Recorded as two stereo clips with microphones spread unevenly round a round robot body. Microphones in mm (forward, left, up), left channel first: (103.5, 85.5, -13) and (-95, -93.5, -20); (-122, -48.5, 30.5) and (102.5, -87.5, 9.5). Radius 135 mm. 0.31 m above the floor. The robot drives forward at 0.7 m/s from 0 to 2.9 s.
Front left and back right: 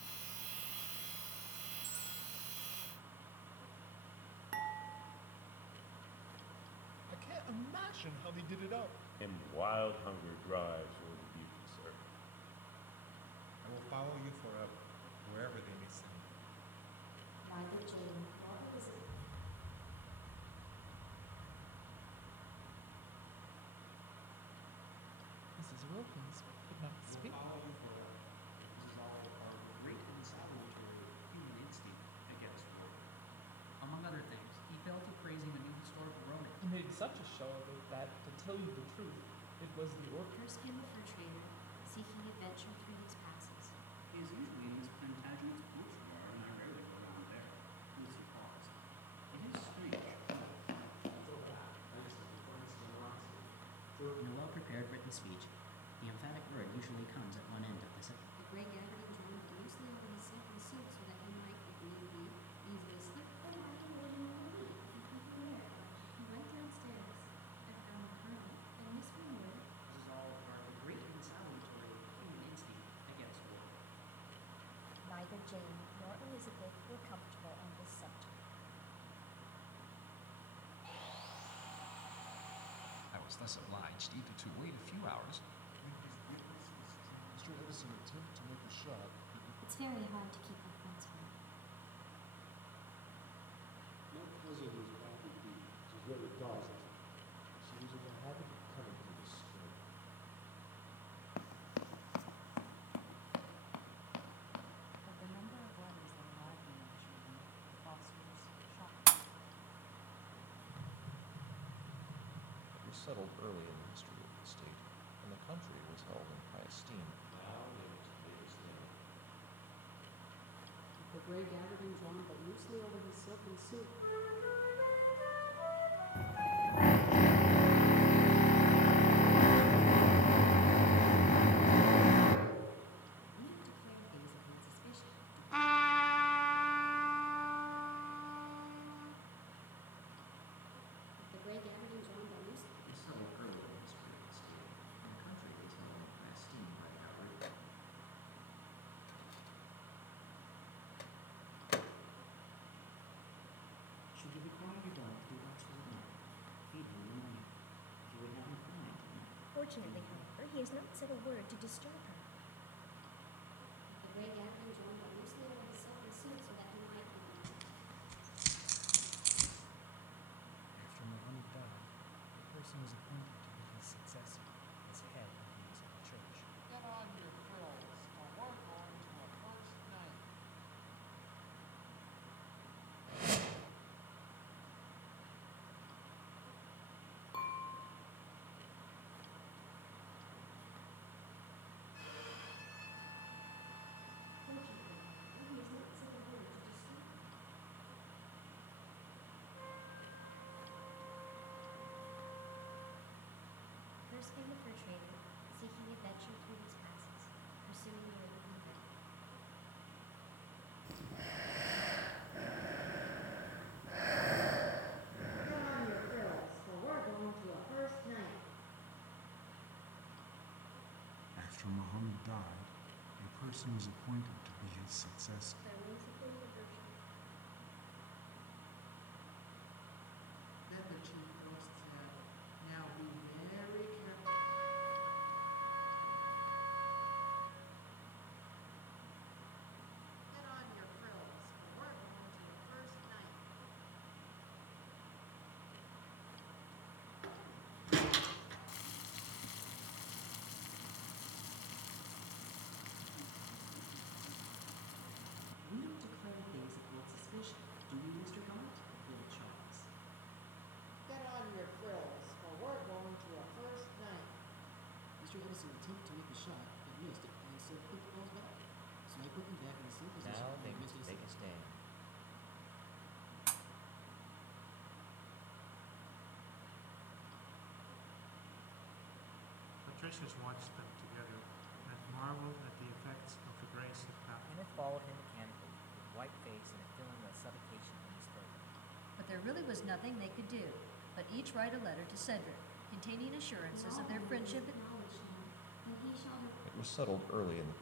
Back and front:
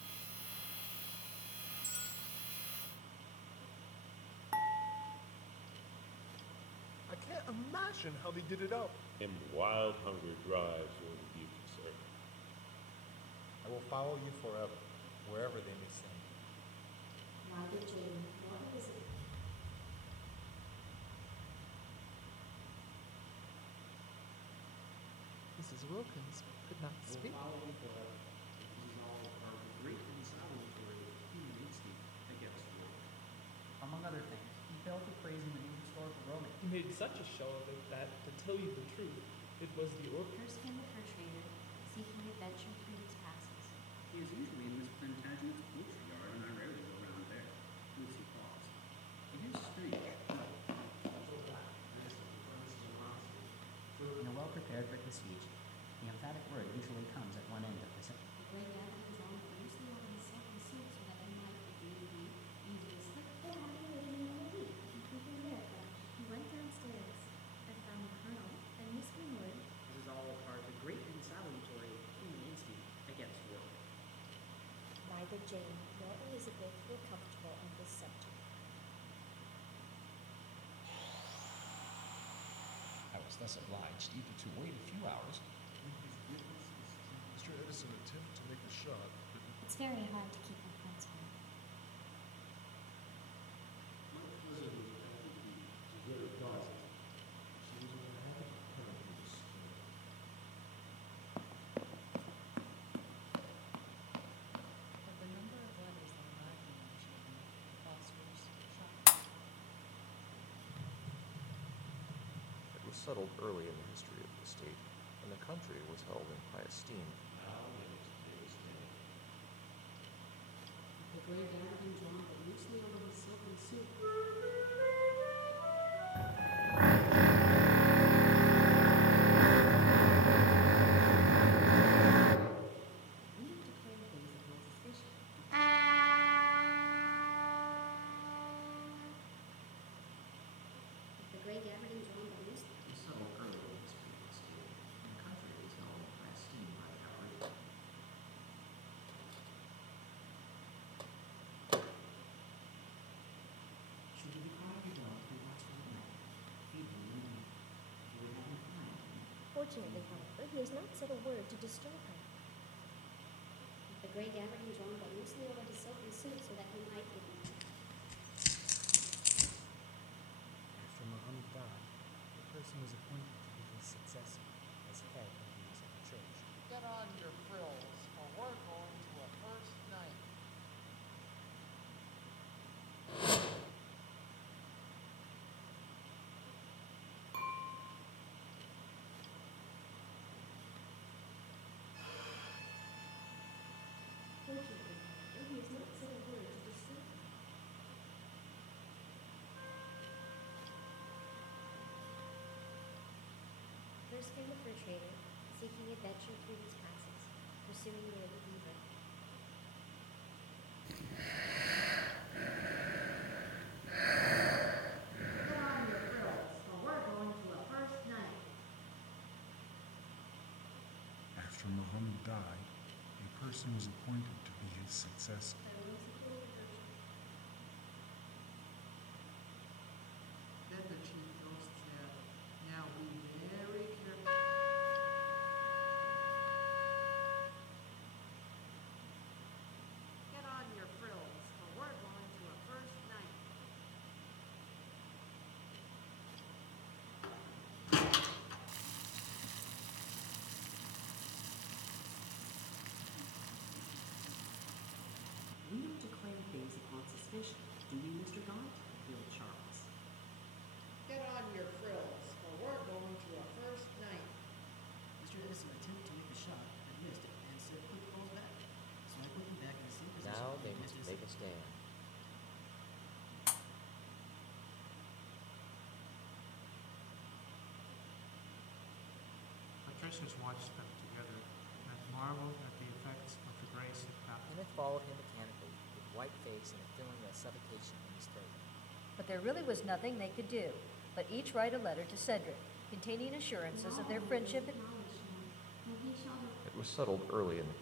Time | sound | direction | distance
1.8 | a bell | 120° right | 7 m
4.5 | dishes clattering | 85° right | 2.5 m
7.1 | a man speaking | 115° right | 1.1 m
9.2 | a man speaking | 20° right | 1.1 m
13.6 | a man speaking | 125° right | 1.9 m
17.4 | a woman speaking | 30° left | 8.5 m
19.1 | an explosion | 15° right | 4 m
25.6 | a woman speaking | 125° right | 1.1 m
27.1 | a man speaking | 60° left | 6.5 m
28.8 | a woman speaking | 35° left | 4.5 m
33.8 | a man speaking | 65° left | 1.8 m
36.6 | a woman speaking | 165° left | 1.5 m
40.3 | a woman speaking | 80° left | 3 m
44.1 | a man speaking | 150° right | 5 m
49.5 | running footsteps | 95° left | 4.5 m
51.2 | a man speaking | 20° right | 9 m
54.2 | a man speaking | 90° left | 1.9 m
58.2 | a woman speaking | 100° left | 3.5 m
63.4 | a woman speaking | 105° right | 8 m
66.2 | a woman speaking | 90° right | 5.5 m
69.9 | a woman speaking | 105° right | 5.5 m
75.0 | a woman speaking | 45° right | 1.6 m
80.8 | sawing | 45° right | 6.5 m
83.1 | a man speaking | 40° left | 1.5 m
85.8 | a man speaking | 35° left | 5 m
87.3 | a man speaking | 160° left | 1.5 m
89.6 | a woman speaking | 65° right | 3 m
94.1 | a man speaking | 155° left | 5.5 m
95.9 | a man speaking | 120° left | 8 m
101.4 | running footsteps | 100° left | 0.8 m
105.1 | a woman speaking | 40° right | 2 m
109.1 | a pop | straight behind | 0.5 m
110.7 | tapping | 75° right | 6 m
112.7 | a man speaking | 120° right | 1.0 m
117.2 | a man speaking | 25° right | 9.5 m
121.0 | a woman speaking | 125° left | 8 m
124.0 | a flute | 45° left | 5.5 m
126.2 | a drill | 20° right | 2 m
133.3 | a woman speaking | 80° left | 5 m
135.5 | a trumpet | 45° right | 2.5 m
141.2 | a woman speaking | 65° right | 5 m
142.8 | a man speaking | 10° left | 3.5 m
147.4 | a microwave | 30° left | 0.9 m
154.2 | a man speaking | 20° right | 6 m
159.6 | a woman speaking | 45° left | 1.0 m
163.9 | a woman speaking | 100° right | 7.5 m
167.4 | tearing paper | 135° right | 2.5 m
170.8 | a man speaking | 45° left | 1.1 m
176.7 | a woman speaking | 70° right | 2 m
183.1 | a whoosh | 135° right | 1.2 m
187.3 | dishes clattering | 30° right | 6.5 m
191.9 | a violin | 10° right | 9 m
194.5 | a woman speaking | 100° right | 6.5 m
199.5 | a trumpet | 30° right | 10 m
204.1 | a woman speaking | 150° right | 1.7 m
210.8 | breathing | 60° right | 3 m
215.5 | a woman speaking | 20° right | 4 m
221.4 | a man speaking | 165° right | 1.7 m
225.6 | a woman speaking | 170° left | 5 m
230.7 | a woman speaking | 20° left | 4 m
234.2 | a trumpet | 145° left | 0.9 m
240.3 | a woman speaking | 105° right | 3.5 m
247.2 | a door slam | 175° left | 3.5 m
248.7 | boiling | 5° left | 1.1 m
255.6 | a woman speaking | 90° right | 4 m
261.1 | a woman speaking | 65° right | 6 m
265.2 | a man speaking | 150° left | 2.5 m
270.2 | a man speaking | 130° right | 1.1 m
273.5 | a pop | 175° right | 0.8 m
279.9 | a man speaking | 170° right | 2.5 m
284.5 | a man speaking | 65° right | 1.1 m
289.2 | a woman speaking | 105° right | 1.5 m
293.7 | a woman speaking | 30° left | 4 m
296.6 | a man speaking | 55° left | 1.0 m